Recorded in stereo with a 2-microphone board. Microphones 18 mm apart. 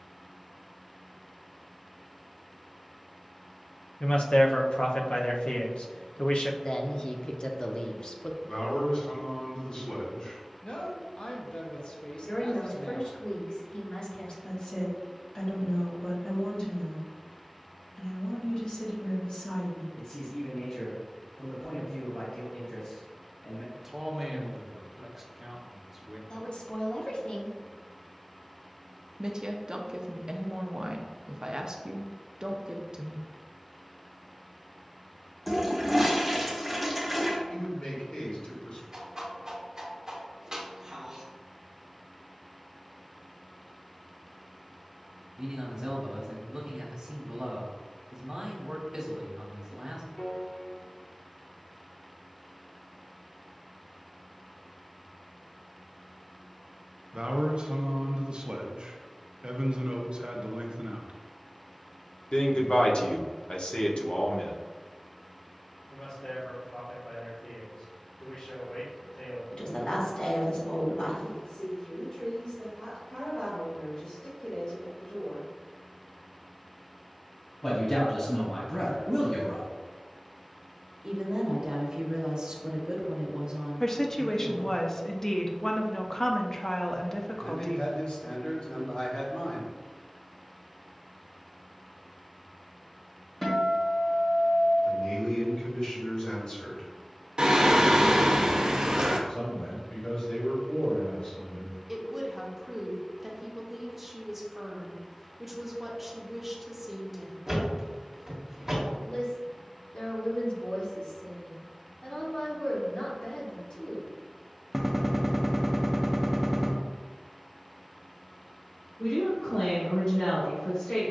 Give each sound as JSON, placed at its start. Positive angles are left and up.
{"t": 4.0, "sound": "a man speaking", "side_deg": 80, "distance_m": 0.5}
{"t": 6.6, "sound": "a man speaking", "side_deg": 50, "distance_m": 0.5}
{"t": 8.5, "sound": "a man speaking", "side_deg": 60, "distance_m": 1.2}
{"t": 10.6, "sound": "a woman speaking", "side_deg": 60, "distance_m": 0.7}
{"t": 12.2, "sound": "a woman speaking", "side_deg": 70, "distance_m": 1.7}
{"t": 14.4, "sound": "a woman speaking", "side_deg": 50, "distance_m": 1.4}
{"t": 19.9, "sound": "a man speaking", "side_deg": 70, "distance_m": 0.8}
{"t": 23.7, "sound": "a man speaking", "side_deg": -10, "distance_m": 0.8}
{"t": 26.3, "sound": "a woman speaking", "side_deg": 70, "distance_m": 0.8}
{"t": 29.2, "sound": "a woman speaking", "side_deg": -40, "distance_m": 0.5}
{"t": 35.5, "sound": "a toilet flushing", "side_deg": 0, "distance_m": 1.0}
{"t": 37.5, "sound": "a man speaking", "side_deg": 75, "distance_m": 1.5}
{"t": 38.9, "sound": "a whoosh", "side_deg": -35, "distance_m": 1.0}
{"t": 45.4, "sound": "a man speaking", "side_deg": -35, "distance_m": 1.2}
{"t": 50.2, "sound": "a piano", "side_deg": 75, "distance_m": 1.2}
{"t": 57.1, "sound": "a man speaking", "side_deg": -65, "distance_m": 0.6}
{"t": 62.3, "sound": "a man speaking", "side_deg": 65, "distance_m": 0.6}
{"t": 65.9, "sound": "a man speaking", "side_deg": 70, "distance_m": 1.2}
{"t": 69.5, "sound": "a woman speaking", "side_deg": 60, "distance_m": 1.5}
{"t": 71.2, "sound": "a woman speaking", "side_deg": 70, "distance_m": 1.8}
{"t": 77.6, "sound": "a man speaking", "side_deg": 35, "distance_m": 1.2}
{"t": 81.0, "sound": "a woman speaking", "side_deg": -50, "distance_m": 1.0}
{"t": 83.8, "sound": "a woman speaking", "side_deg": 25, "distance_m": 0.5}
{"t": 87.3, "sound": "a man speaking", "side_deg": 70, "distance_m": 1.2}
{"t": 93.4, "sound": "a guitar", "side_deg": 10, "distance_m": 1.5}
{"t": 94.8, "sound": "a man speaking", "side_deg": 65, "distance_m": 1.6}
{"t": 97.4, "sound": "singing", "side_deg": -55, "distance_m": 0.6}
{"t": 99.3, "sound": "a man speaking", "side_deg": 65, "distance_m": 1.7}
{"t": 101.9, "sound": "a woman speaking", "side_deg": -10, "distance_m": 0.8}
{"t": 107.5, "sound": "a thud", "side_deg": -20, "distance_m": 1.3}
{"t": 108.9, "sound": "a woman speaking", "side_deg": 65, "distance_m": 1.3}
{"t": 114.7, "sound": "a gunshot", "side_deg": -5, "distance_m": 0.5}
{"t": 119.0, "sound": "a woman speaking", "side_deg": 90, "distance_m": 1.9}